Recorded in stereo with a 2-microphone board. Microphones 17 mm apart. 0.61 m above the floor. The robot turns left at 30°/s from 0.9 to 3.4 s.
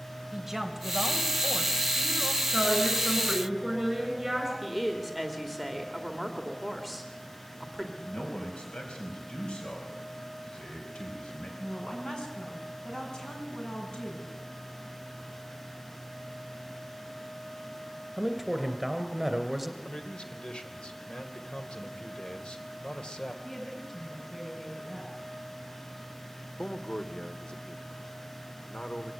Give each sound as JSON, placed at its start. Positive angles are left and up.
{"t": 0.3, "sound": "a woman speaking", "azimuth_deg": -160, "distance_m": 3.0}
{"t": 2.5, "sound": "a woman speaking", "side_deg": -35, "distance_m": 8.0}
{"t": 4.6, "sound": "a woman speaking", "side_deg": 0, "distance_m": 2.5}
{"t": 8.1, "sound": "a man speaking", "side_deg": 70, "distance_m": 4.5}
{"t": 11.6, "sound": "a woman speaking", "side_deg": 45, "distance_m": 5.5}
{"t": 18.2, "sound": "a man speaking", "side_deg": -5, "distance_m": 2.5}
{"t": 19.9, "sound": "a man speaking", "side_deg": 60, "distance_m": 2.0}
{"t": 23.4, "sound": "a woman speaking", "side_deg": 15, "distance_m": 6.0}
{"t": 26.6, "sound": "a man speaking", "side_deg": 60, "distance_m": 1.6}